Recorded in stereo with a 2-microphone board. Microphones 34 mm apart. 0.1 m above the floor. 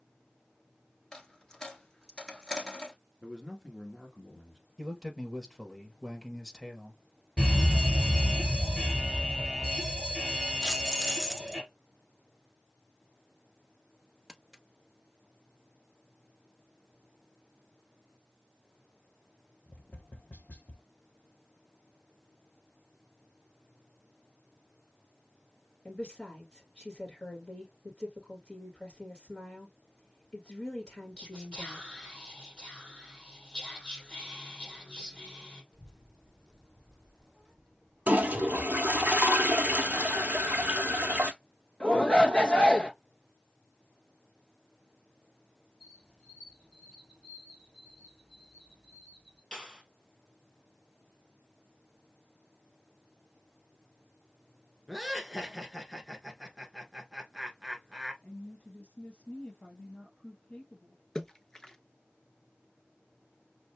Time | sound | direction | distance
1.1 | a dropped coin | 25° left (ahead or behind) | 0.9 m
3.2 | a man speaking | 5° left (ahead or behind) | 1.2 m
4.8 | a man speaking | 5° left (ahead or behind) | 2.0 m
7.4 | a fire alarm | 25° left (ahead or behind) | 3 m
10.6 | keys jangling | 15° right (ahead or behind) | 0.8 m
14.3 | crumpling | 5° left (ahead or behind) | 0.5 m
19.7 | tapping | 70° left (ahead or behind) | 0.6 m
25.9 | a woman speaking | 25° left (ahead or behind) | 1.6 m
31.2 | whispering | 30° left (ahead or behind) | 3.5 m
35.7 | a child speaking | 20° left (ahead or behind) | 3.5 m
38.1 | a toilet flushing | 60° right (ahead or behind) | 0.7 m
41.8 | a shout | 35° left (ahead or behind) | 1.2 m
45.8 | a squeak | 20° left (ahead or behind) | 3.5 m
49.5 | a clap | 10° left (ahead or behind) | 3.5 m
54.9 | laughter | 5° right (ahead or behind) | 1.1 m
58.2 | a woman speaking | 50° left (ahead or behind) | 1.7 m
61.1 | a splash | 25° left (ahead or behind) | 0.5 m